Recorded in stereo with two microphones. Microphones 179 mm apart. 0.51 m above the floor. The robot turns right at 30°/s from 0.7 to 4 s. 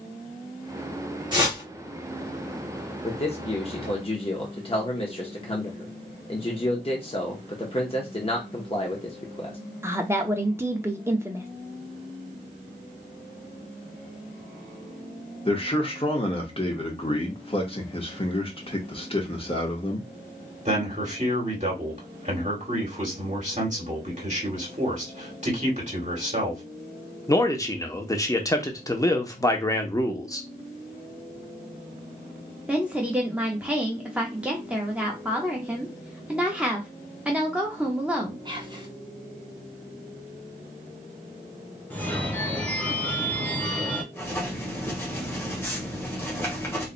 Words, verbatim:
With this view, she told Jijiu to tell her mistress to come to her, and Jijiu did so, but the princess did not comply with this request. Ah, that would indeed be infamous. They're sure strong enough, David agreed, flexing his fingers to take the stiffness out of them. Then her fear redoubled, and her grief was the more sensible because she was forced to keep it to herself. Nor did she know that she attempted to live by grand rules. Ben said he didn't mind paying if I could get there without bothering him, and I have, and I'll go home alone.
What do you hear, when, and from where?
1.3 s a whoosh: 25° right (ahead or behind), 2 m; by 1.6 s 15° right (ahead or behind), 2 m
3.0 s a man speaking: 35° left (ahead or behind), 0.9 m; by 9.6 s 30° left (ahead or behind), 0.9 m
9.8 s a woman speaking: 15° right (ahead or behind), 0.7 m
15.4 s a man speaking: 30° left (ahead or behind), 1.1 m
20.6 s a man speaking: 40° right (ahead or behind), 1.8 m
27.3 s a man speaking: 20° left (ahead or behind), 0.8 m
32.7 s a woman speaking: 5° right (ahead or behind), 0.9 m
38.5 s whispering: 25° right (ahead or behind), 0.9 m
41.9 s a phone ringing: 10° left (ahead or behind), 1.0 m
44.1 s writing: 15° left (ahead or behind), 1.5 m